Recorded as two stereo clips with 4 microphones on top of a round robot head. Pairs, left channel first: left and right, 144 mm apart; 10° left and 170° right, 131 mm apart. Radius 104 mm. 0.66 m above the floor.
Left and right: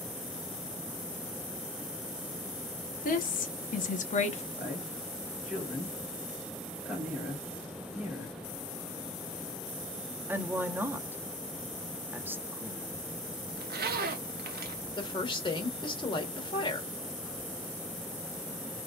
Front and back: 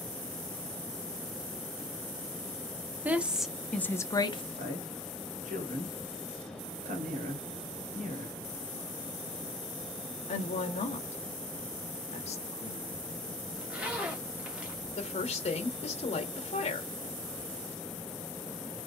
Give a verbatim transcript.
This is his great five children. Come nearer, nearer. And why not? Asked the queen. The first thing is to light the fire.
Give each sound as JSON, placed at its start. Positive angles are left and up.
{"t": 3.0, "sound": "a woman speaking", "azimuth_deg": 115, "distance_m": 1.3}
{"t": 4.6, "sound": "a man speaking", "azimuth_deg": -170, "distance_m": 2.5}
{"t": 10.3, "sound": "a woman speaking", "azimuth_deg": -15, "distance_m": 1.0}
{"t": 13.6, "sound": "a zipper", "azimuth_deg": -85, "distance_m": 0.8}
{"t": 15.0, "sound": "a woman speaking", "azimuth_deg": 40, "distance_m": 1.1}